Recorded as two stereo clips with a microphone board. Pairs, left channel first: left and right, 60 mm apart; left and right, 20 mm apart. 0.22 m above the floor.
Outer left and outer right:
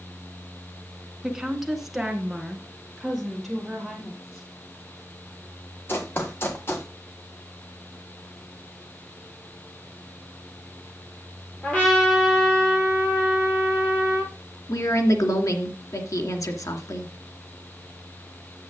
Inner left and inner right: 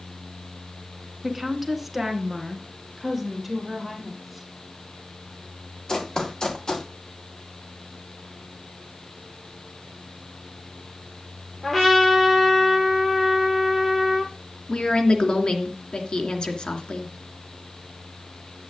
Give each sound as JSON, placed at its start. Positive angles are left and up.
{"t": 1.2, "sound": "a woman speaking", "side_deg": -10, "distance_m": 1.7}
{"t": 5.9, "sound": "running footsteps", "side_deg": 40, "distance_m": 2.5}
{"t": 11.6, "sound": "a trumpet", "side_deg": 25, "distance_m": 7.5}
{"t": 14.7, "sound": "a woman speaking", "side_deg": 65, "distance_m": 2.5}